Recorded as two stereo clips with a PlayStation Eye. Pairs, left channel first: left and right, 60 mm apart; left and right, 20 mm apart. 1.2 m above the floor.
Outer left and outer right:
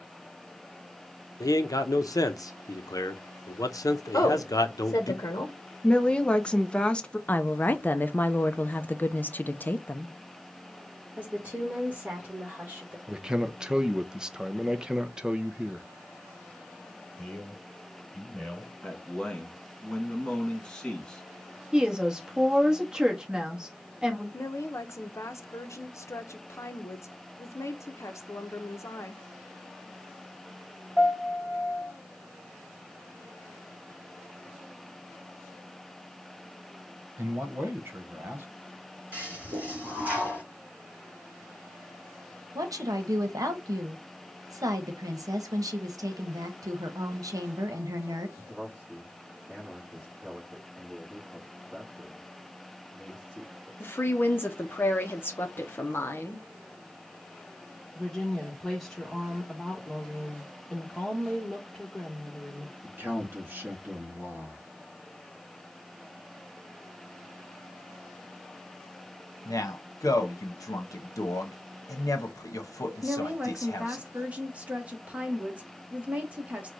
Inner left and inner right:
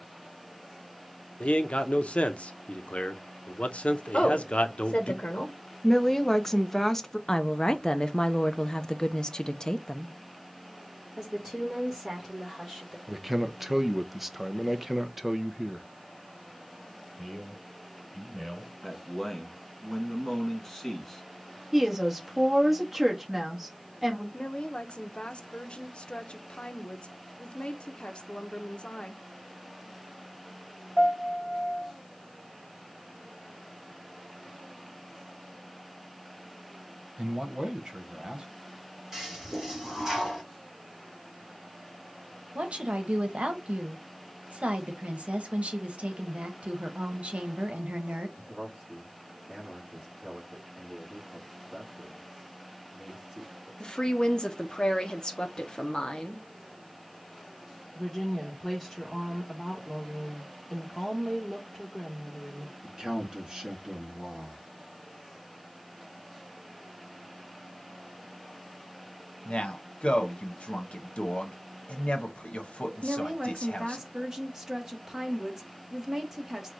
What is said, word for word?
He ain't got no sense, he declared. And what sense he oh, has got don't said the colonel. Millie, like some vast... I will write them if my lord will have the goodness to dictate them. As the two men sat in the hush of the... I cannot tell you at this time, and I cannot tell you here. Neil, email at length when the moaning ceased. He is as poor as a church mouse, and with Millie, like some vast virgin stretch of pine woods, was made to catch the lumberman's eye. In what way, the trooper asked. What should I do without you? Sighed the princess when she was taken back to her own chamber and her nurse. The free winds of the prairie had swept it from mine. Virginia placed her arm about Lorraine and calmly looked her grandmother in the Count of Chateau Noir. Now, go, you drunken dog, and never put your foot inside Millie, like this some house. Vast virgin stretch of pine woods, was made to catch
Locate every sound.
1.4 s a man speaking: 80° left, 0.7 m
4.1 s a woman speaking: 65° left (ahead or behind), 0.9 m
5.8 s a woman speaking: 20° left (ahead or behind), 0.6 m
7.3 s a woman speaking: 30° left (ahead or behind), 0.5 m
11.2 s a woman speaking: 30° right (ahead or behind), 1.7 m
13.1 s a man speaking: 15° right (ahead or behind), 0.5 m
17.2 s a man speaking: 5° left (ahead or behind), 2.5 m
18.8 s a man speaking: 10° left (ahead or behind), 2 m
21.7 s a woman speaking: 15° right (ahead or behind), 1.4 m
24.3 s a woman speaking: 50° left (ahead or behind), 0.7 m
31.0 s a piano: 5° right (ahead or behind), 2.5 m
37.2 s a man speaking: 35° right (ahead or behind), 1.2 m
39.1 s a toilet flushing: 30° right (ahead or behind), 3 m
42.5 s a woman speaking: 80° right, 1.0 m
48.4 s a man speaking: 15° right (ahead or behind), 1.8 m
53.8 s a woman speaking: 40° left (ahead or behind), 0.8 m
58.0 s a woman speaking: 5° left (ahead or behind), 1.3 m
62.8 s a man speaking: 35° right (ahead or behind), 2.5 m
69.5 s a man speaking: 70° left (ahead or behind), 1.0 m
73.0 s a woman speaking: 25° right (ahead or behind), 1.3 m